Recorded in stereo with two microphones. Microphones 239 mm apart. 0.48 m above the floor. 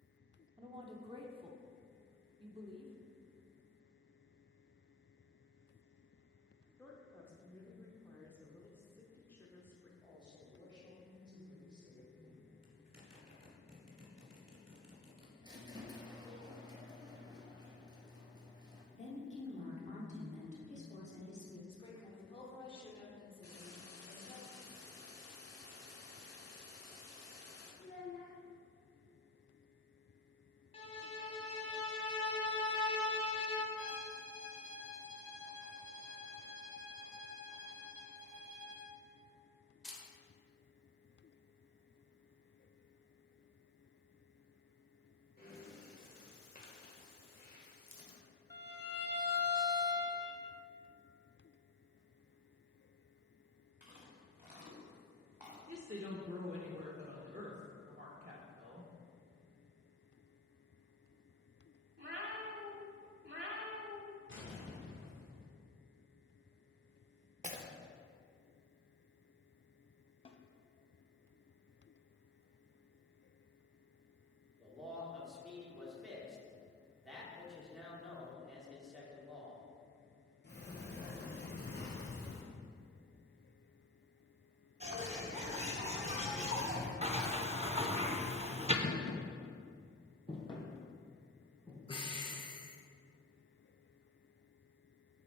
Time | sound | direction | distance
0.6 | a woman speaking | 20° right (ahead or behind) | 0.7 m
6.8 | a woman speaking | 10° left (ahead or behind) | 0.9 m
10.0 | a woman speaking | 20° left (ahead or behind) | 2.5 m
12.6 | a zipper | 40° right (ahead or behind) | 1.6 m
15.4 | a squeak | 15° right (ahead or behind) | 1.2 m
18.9 | a woman speaking | 30° left (ahead or behind) | 1.3 m
21.7 | a woman speaking | 20° left (ahead or behind) | 1.3 m
23.4 | a hiss | 80° left | 1.8 m
27.8 | a child speaking | 40° left (ahead or behind) | 0.7 m
30.7 | a violin | 25° left (ahead or behind) | 0.9 m
33.8 | a violin | 65° left (ahead or behind) | 2.5 m
39.8 | a camera shutter | centre (ahead or behind) | 1.2 m
45.4 | breathing | 40° left (ahead or behind) | 1.4 m
48.5 | a violin | 45° right (ahead or behind) | 0.6 m
53.8 | chewing | 10° right (ahead or behind) | 2 m
55.7 | a woman speaking | 30° right (ahead or behind) | 0.8 m
62.0 | a cat meowing | 50° right (ahead or behind) | 0.9 m
64.3 | an explosion | 55° left (ahead or behind) | 1.7 m
67.4 | breaking glass | 30° right (ahead or behind) | 0.7 m
70.2 | a snare drum | 25° left (ahead or behind) | 0.6 m
74.6 | a man speaking | centre (ahead or behind) | 1.4 m
80.4 | a sliding door | 45° left (ahead or behind) | 2.5 m
84.8 | a bird | 25° right (ahead or behind) | 1.0 m
87.0 | a sliding door | 25° right (ahead or behind) | 0.5 m
88.8 | footsteps | 45° left (ahead or behind) | 0.8 m
91.9 | breathing | 20° left (ahead or behind) | 0.6 m